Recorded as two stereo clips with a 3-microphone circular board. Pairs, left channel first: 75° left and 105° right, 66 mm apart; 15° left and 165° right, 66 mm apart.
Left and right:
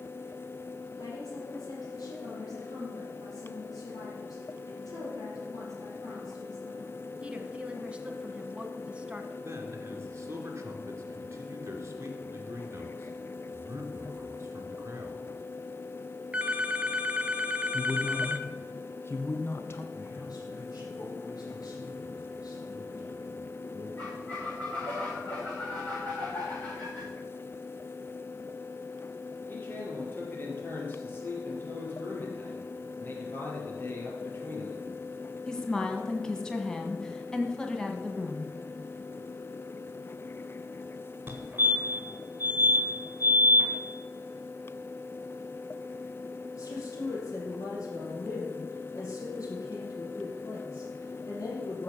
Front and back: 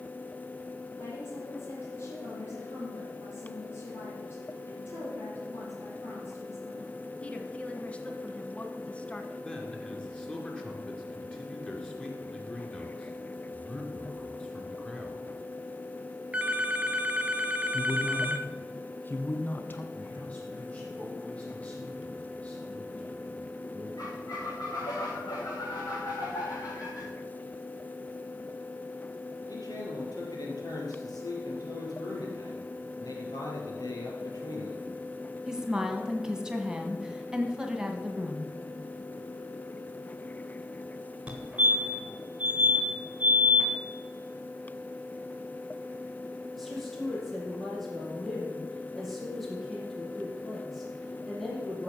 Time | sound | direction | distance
1.0 | a woman speaking | 65° left | 4.5 m
7.2 | a woman speaking | 45° right | 1.2 m
9.4 | a man speaking | 60° right | 2.5 m
16.3 | a phone ringing | 140° right | 0.6 m
17.7 | a man speaking | 55° left | 1.4 m
19.9 | a man speaking | 85° left | 6.5 m
24.0 | a squeak | 10° left | 5.5 m
29.5 | a man speaking | 20° left | 4 m
35.5 | a woman speaking | 130° left | 1.4 m
41.3 | a fire alarm | 115° right | 2 m
46.5 | a woman speaking | 100° left | 5 m